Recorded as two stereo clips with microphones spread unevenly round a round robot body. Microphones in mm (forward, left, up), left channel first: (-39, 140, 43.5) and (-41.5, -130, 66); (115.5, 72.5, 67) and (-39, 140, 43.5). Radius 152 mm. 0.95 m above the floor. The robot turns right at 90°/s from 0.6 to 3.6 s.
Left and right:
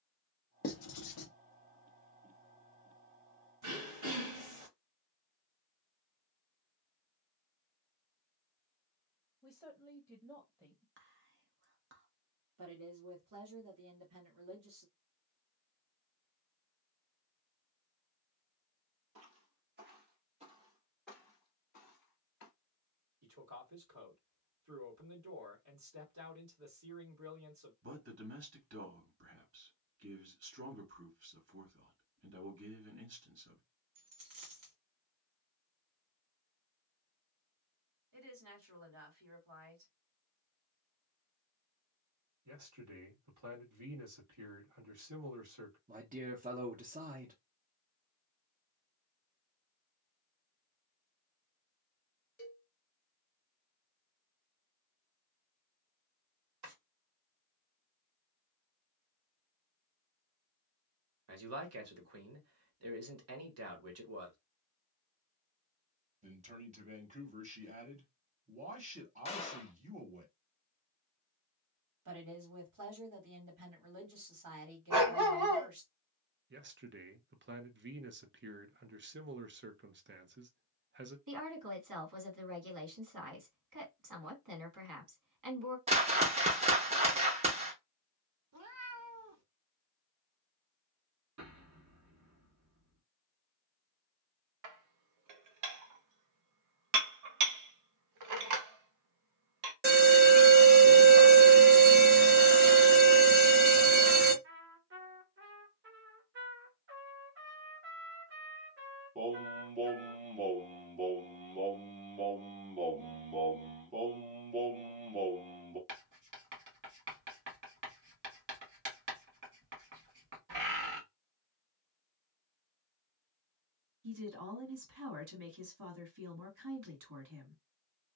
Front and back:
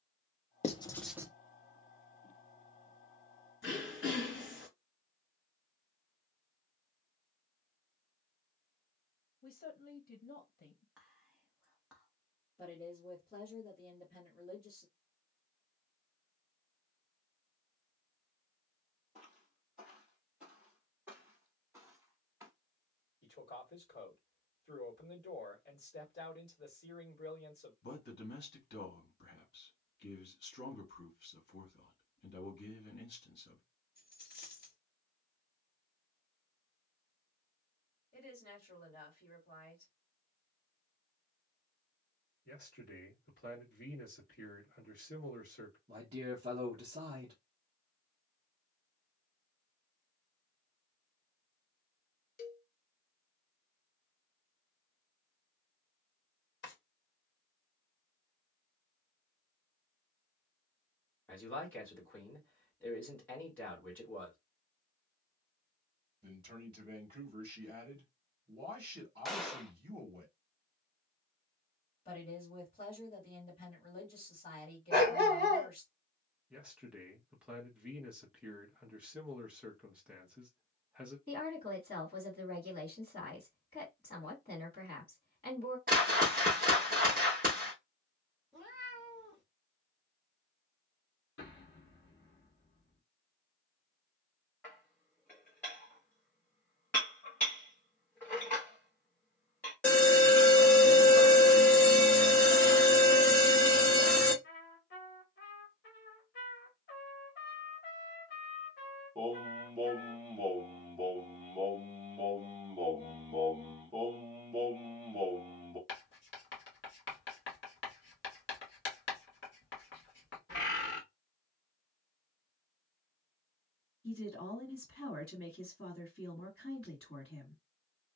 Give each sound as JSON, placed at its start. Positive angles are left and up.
{"t": 0.6, "sound": "writing", "azimuth_deg": 25, "distance_m": 0.7}
{"t": 3.6, "sound": "throat clearing", "azimuth_deg": -60, "distance_m": 1.9}
{"t": 9.4, "sound": "a woman speaking", "azimuth_deg": 0, "distance_m": 0.9}
{"t": 11.0, "sound": "whispering", "azimuth_deg": -125, "distance_m": 0.9}
{"t": 12.6, "sound": "a woman speaking", "azimuth_deg": -95, "distance_m": 1.3}
{"t": 19.1, "sound": "footsteps", "azimuth_deg": -105, "distance_m": 1.4}
{"t": 23.2, "sound": "a man speaking", "azimuth_deg": -65, "distance_m": 1.8}
{"t": 27.8, "sound": "a man speaking", "azimuth_deg": -45, "distance_m": 2.0}
{"t": 34.0, "sound": "a dropped coin", "azimuth_deg": -75, "distance_m": 1.6}
{"t": 38.1, "sound": "a woman speaking", "azimuth_deg": -90, "distance_m": 2.0}
{"t": 42.5, "sound": "a man speaking", "azimuth_deg": -70, "distance_m": 1.7}
{"t": 45.9, "sound": "a man speaking", "azimuth_deg": -150, "distance_m": 0.8}
{"t": 52.4, "sound": "a cowbell", "azimuth_deg": 5, "distance_m": 0.8}
{"t": 56.6, "sound": "a drawer", "azimuth_deg": -55, "distance_m": 1.7}
{"t": 61.3, "sound": "a man speaking", "azimuth_deg": -110, "distance_m": 1.4}
{"t": 66.2, "sound": "a man speaking", "azimuth_deg": -155, "distance_m": 1.3}
{"t": 69.2, "sound": "a gunshot", "azimuth_deg": 80, "distance_m": 0.9}
{"t": 72.0, "sound": "a woman speaking", "azimuth_deg": -90, "distance_m": 2.0}
{"t": 74.9, "sound": "a dog barking", "azimuth_deg": -95, "distance_m": 2.0}
{"t": 76.5, "sound": "a man speaking", "azimuth_deg": -130, "distance_m": 0.7}
{"t": 81.3, "sound": "a woman speaking", "azimuth_deg": -95, "distance_m": 2.0}
{"t": 85.9, "sound": "a whoosh", "azimuth_deg": -145, "distance_m": 0.7}
{"t": 88.5, "sound": "a cat meowing", "azimuth_deg": -105, "distance_m": 1.0}
{"t": 91.4, "sound": "an explosion", "azimuth_deg": -50, "distance_m": 1.1}
{"t": 94.6, "sound": "dishes clattering", "azimuth_deg": -105, "distance_m": 0.5}
{"t": 99.8, "sound": "an alarm", "azimuth_deg": -110, "distance_m": 1.3}
{"t": 104.4, "sound": "a trumpet", "azimuth_deg": -45, "distance_m": 1.6}
{"t": 109.2, "sound": "singing", "azimuth_deg": -150, "distance_m": 1.4}
{"t": 115.9, "sound": "writing", "azimuth_deg": -40, "distance_m": 1.9}
{"t": 120.5, "sound": "a bird", "azimuth_deg": -75, "distance_m": 1.4}
{"t": 124.0, "sound": "a woman speaking", "azimuth_deg": -90, "distance_m": 2.0}